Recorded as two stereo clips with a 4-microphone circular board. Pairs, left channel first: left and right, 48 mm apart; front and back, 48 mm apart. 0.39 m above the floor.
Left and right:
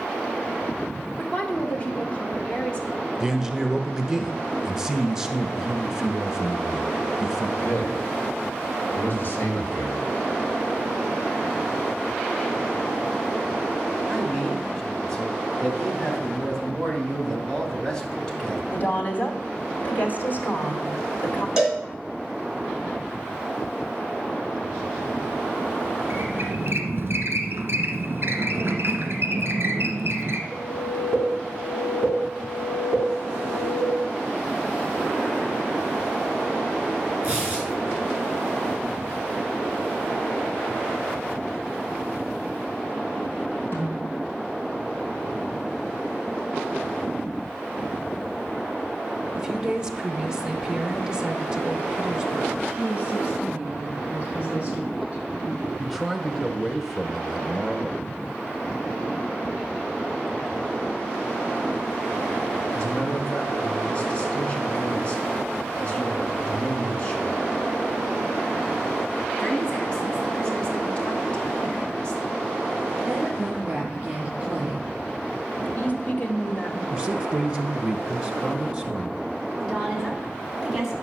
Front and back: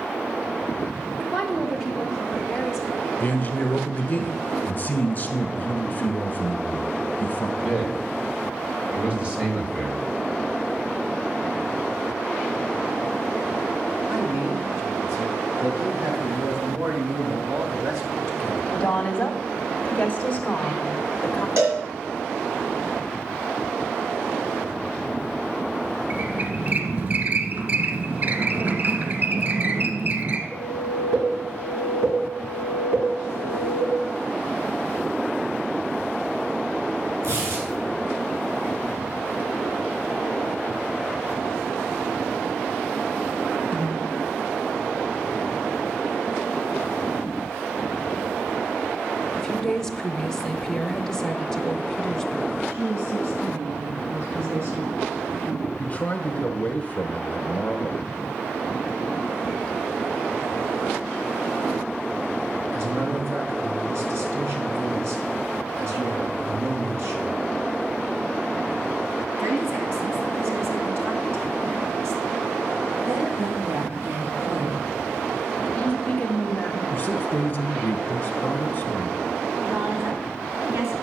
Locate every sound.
1.2 s a woman speaking: 105° left, 1.4 m
3.2 s a man speaking: 15° right, 1.2 m
7.6 s a man speaking: 120° left, 2 m
14.1 s a man speaking: 165° left, 3 m
18.7 s a woman speaking: 65° left, 1.9 m
21.6 s a cowbell: 170° right, 3.5 m
26.1 s a squeak: 135° right, 1.4 m
30.5 s an alarm: 165° left, 4.5 m
37.2 s tearing paper: 160° right, 6.5 m
43.7 s a snare drum: 135° left, 3.5 m
49.4 s a woman speaking: 50° right, 0.9 m
52.7 s a woman speaking: 155° right, 4 m
55.8 s a man speaking: 5° right, 1.1 m
62.7 s a man speaking: 155° left, 3.5 m
69.4 s a woman speaking: 155° left, 3 m
73.1 s a woman speaking: 150° right, 6 m
75.6 s a woman speaking: 55° left, 1.3 m
76.9 s a man speaking: 20° right, 1.1 m
79.6 s a woman speaking: 170° right, 3 m